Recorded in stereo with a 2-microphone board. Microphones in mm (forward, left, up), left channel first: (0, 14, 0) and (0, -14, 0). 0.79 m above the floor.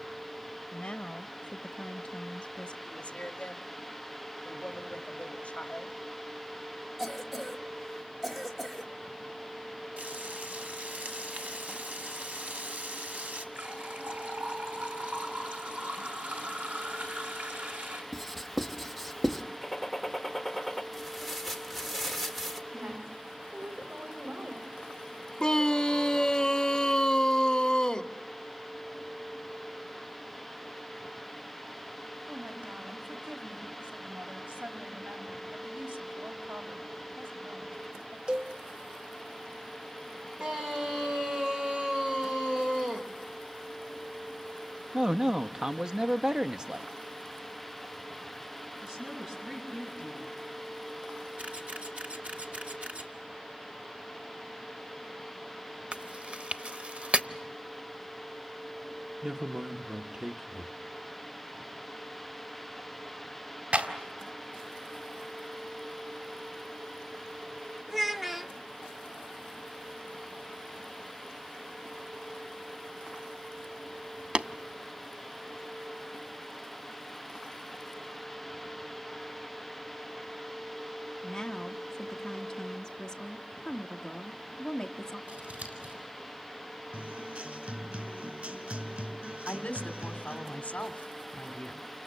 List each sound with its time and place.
0.7 s a woman speaking: 45° left (ahead or behind), 0.8 m
2.9 s a woman speaking: 50° left (ahead or behind), 1.9 m
7.0 s a cough: centre (ahead or behind), 2.0 m
10.0 s frying: 80° right, 1.8 m
13.6 s a running tap: 80° right, 5.5 m
18.1 s writing: centre (ahead or behind), 1.3 m
19.6 s a gunshot: centre (ahead or behind), 1.5 m
20.9 s tearing paper: centre (ahead or behind), 1.9 m
22.7 s a woman speaking: 75° right (ahead or behind), 4 m
25.4 s a scream: 25° left (ahead or behind), 1.1 m
32.3 s a woman speaking: 80° right, 4.5 m
38.3 s a cowbell: 35° right (ahead or behind), 0.8 m
40.4 s a scream: 30° right (ahead or behind), 3.5 m
44.9 s a man speaking: 25° right (ahead or behind), 0.6 m
48.8 s a woman speaking: 15° right (ahead or behind), 7.5 m
51.4 s a camera shutter: 65° right (ahead or behind), 2 m
55.9 s chewing: 50° right (ahead or behind), 0.9 m
59.2 s a man speaking: 35° right (ahead or behind), 1.1 m
63.7 s a clap: 60° right (ahead or behind), 3.5 m
67.9 s a child speaking: 5° right (ahead or behind), 0.6 m
74.3 s tapping: 45° right (ahead or behind), 0.6 m
81.2 s a woman speaking: 20° left (ahead or behind), 1.0 m
85.3 s scissors: 75° right (ahead or behind), 7 m
86.9 s a guitar: 65° right (ahead or behind), 3.5 m
89.5 s a woman speaking: 65° left (ahead or behind), 1.9 m